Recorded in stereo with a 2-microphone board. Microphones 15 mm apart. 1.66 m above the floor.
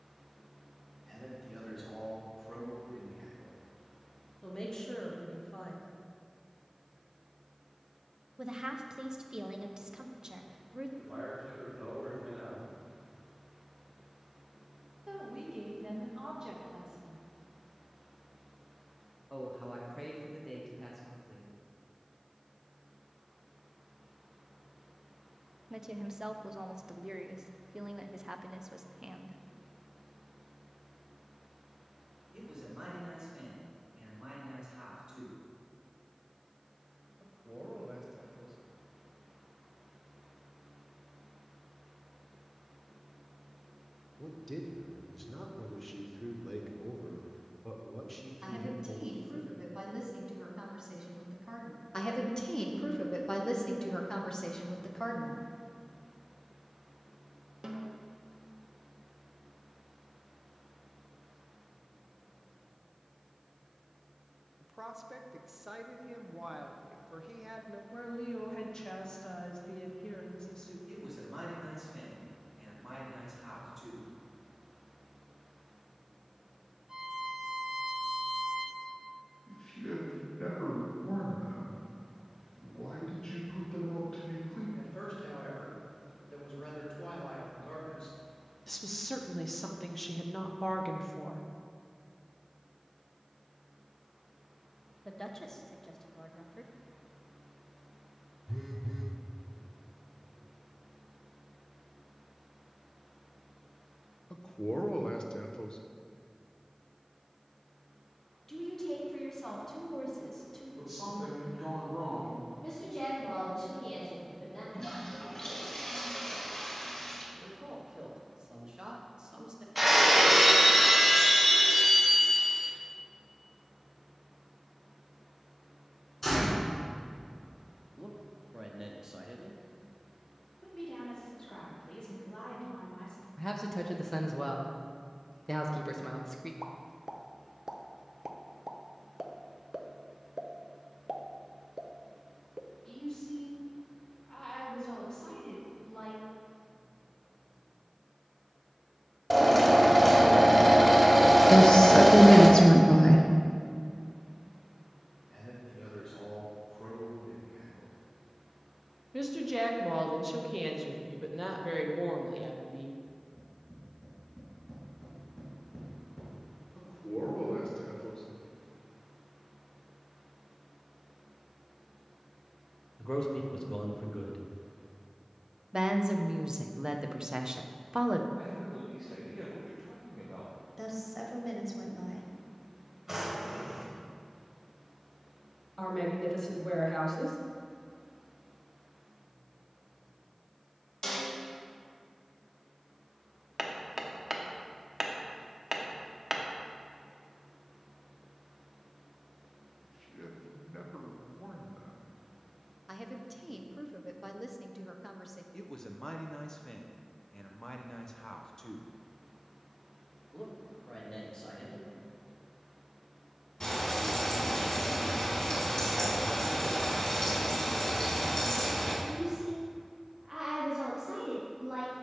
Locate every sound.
1.1 s a man speaking: 25° left (ahead or behind), 3 m
4.4 s a woman speaking: 50° left (ahead or behind), 1.2 m
8.4 s a woman speaking: 60° right (ahead or behind), 0.7 m
11.0 s a man speaking: 20° right (ahead or behind), 3 m
15.1 s a woman speaking: 55° right (ahead or behind), 1.7 m
19.3 s a man speaking: 5° left (ahead or behind), 1.0 m
25.7 s a woman speaking: 35° right (ahead or behind), 0.6 m
32.3 s a man speaking: 70° right (ahead or behind), 3 m
37.2 s a man speaking: 30° right (ahead or behind), 1.1 m
44.2 s a man speaking: 5° left (ahead or behind), 1.0 m
48.4 s a woman speaking: 70° right (ahead or behind), 1.8 m
51.9 s a woman speaking: 50° left (ahead or behind), 1.1 m
57.6 s a snare drum: 55° right (ahead or behind), 1.1 m
64.6 s a woman speaking: 20° right (ahead or behind), 0.7 m
67.9 s a woman speaking: 55° left (ahead or behind), 1.0 m
70.9 s a man speaking: 5° right (ahead or behind), 3 m
76.9 s a violin: 65° right (ahead or behind), 2 m
79.5 s a man speaking: 55° left (ahead or behind), 3.5 m
84.7 s a man speaking: 80° left, 3 m
88.7 s a woman speaking: 15° left (ahead or behind), 0.8 m
95.0 s a woman speaking: 20° left (ahead or behind), 0.8 m
98.5 s a phone buzzing: 5° left (ahead or behind), 1.0 m
104.3 s a man speaking: 65° left (ahead or behind), 0.8 m
108.5 s a woman speaking: 25° left (ahead or behind), 1.7 m
110.8 s a woman speaking: 10° left (ahead or behind), 2.5 m
112.6 s a woman speaking: 45° left (ahead or behind), 2.5 m
114.7 s a toilet flushing: 45° left (ahead or behind), 1.9 m
117.3 s a man speaking: 65° right (ahead or behind), 1.3 m
119.8 s breaking glass: centre (ahead or behind), 1.7 m
126.2 s a door slam: 25° left (ahead or behind), 3.5 m
128.0 s a man speaking: 40° right (ahead or behind), 0.7 m
130.6 s a woman speaking: 75° left (ahead or behind), 2.5 m
133.4 s a man speaking: 15° left (ahead or behind), 0.7 m
136.6 s a pop: 45° right (ahead or behind), 0.6 m
142.8 s a woman speaking: 55° left (ahead or behind), 3 m
149.3 s a drill: centre (ahead or behind), 1.4 m
151.5 s a woman speaking: 80° left, 0.5 m
155.3 s a man speaking: 50° left (ahead or behind), 1.5 m
159.1 s a woman speaking: centre (ahead or behind), 0.9 m
163.1 s tapping: 45° left (ahead or behind), 3 m
166.8 s a man speaking: 75° left (ahead or behind), 2.5 m
173.0 s a man speaking: 50° left (ahead or behind), 1.1 m
175.7 s a woman speaking: 50° right (ahead or behind), 0.7 m
178.4 s a man speaking: 5° left (ahead or behind), 1.1 m
180.8 s a woman speaking: 10° right (ahead or behind), 1.1 m
183.1 s a drawer: 25° right (ahead or behind), 2 m
185.8 s a woman speaking: 20° left (ahead or behind), 1.5 m
191.0 s a snare drum: 60° left (ahead or behind), 3 m
193.6 s hammering: 30° right (ahead or behind), 0.9 m
199.8 s a man speaking: 5° left (ahead or behind), 1.1 m
202.9 s a woman speaking: centre (ahead or behind), 0.7 m
205.5 s a man speaking: 30° left (ahead or behind), 0.6 m
210.3 s a man speaking: 65° left (ahead or behind), 2 m
213.6 s frying: 55° left (ahead or behind), 3 m
219.0 s a woman speaking: 25° right (ahead or behind), 1.0 m